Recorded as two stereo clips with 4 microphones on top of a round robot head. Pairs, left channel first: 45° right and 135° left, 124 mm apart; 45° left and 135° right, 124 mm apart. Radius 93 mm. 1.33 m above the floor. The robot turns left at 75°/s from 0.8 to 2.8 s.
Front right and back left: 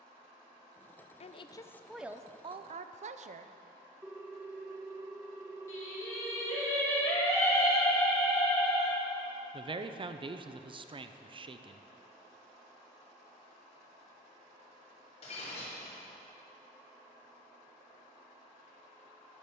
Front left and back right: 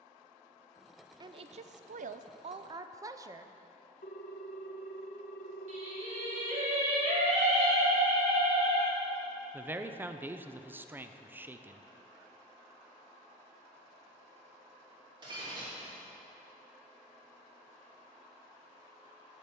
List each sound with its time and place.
1.2 s a woman speaking: 80° right, 0.5 m; by 3.5 s 160° left, 0.5 m
4.0 s a ringtone: 60° left, 0.6 m
5.7 s singing: 110° right, 3 m
9.5 s a man speaking: 155° left, 0.6 m
15.2 s breaking glass: 85° right, 2.5 m